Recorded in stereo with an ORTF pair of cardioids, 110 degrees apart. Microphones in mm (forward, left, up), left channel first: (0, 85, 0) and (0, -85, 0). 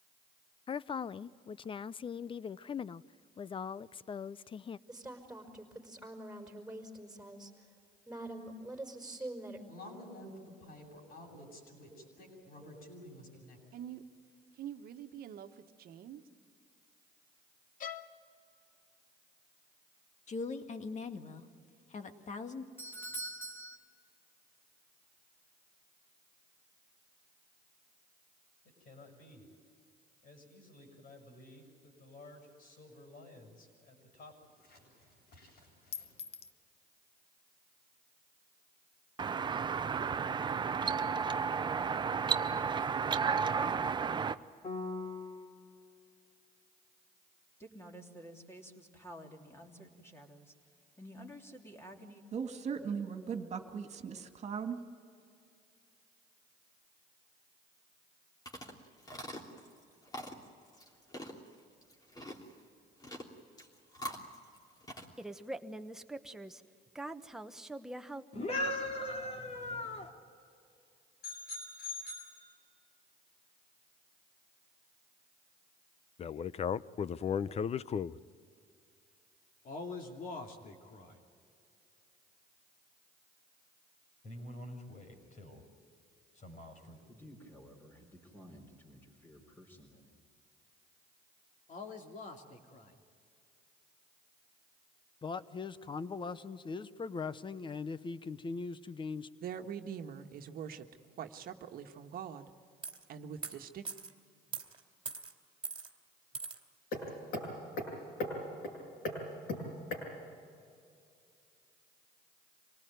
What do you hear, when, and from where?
0.7 s a woman speaking: 30° left, 0.6 m
4.9 s a woman speaking: 5° right, 4.5 m
9.7 s a woman speaking: 65° left, 8.5 m
13.7 s a woman speaking: 60° right, 1.4 m
17.8 s a violin: 55° left, 1.1 m
20.3 s a woman speaking: 45° left, 1.9 m
22.8 s a doorbell: 15° left, 3 m
28.6 s a man speaking: 60° left, 7 m
34.5 s scissors: 70° left, 8.5 m
35.9 s a clink: 40° left, 0.7 m
39.2 s a doorbell: 25° right, 0.7 m
44.6 s a piano: 45° left, 3.5 m
47.6 s a woman speaking: 15° left, 3 m
52.3 s a woman speaking: 40° right, 2 m
58.5 s chewing: 20° left, 3 m
65.2 s a woman speaking: 5° right, 1.2 m
68.3 s a scream: 35° left, 3 m
71.2 s a bicycle bell: 70° left, 6.5 m
76.2 s a man speaking: 40° left, 0.6 m
79.7 s a man speaking: 55° left, 2.5 m
84.2 s a man speaking: 45° left, 6 m
87.1 s a man speaking: 10° left, 4 m
91.7 s a man speaking: 45° left, 3 m
95.2 s a man speaking: 30° left, 0.9 m
99.4 s a woman speaking: 60° right, 1.5 m
102.8 s a dropped coin: 30° right, 2.5 m
106.9 s hammering: 65° left, 7 m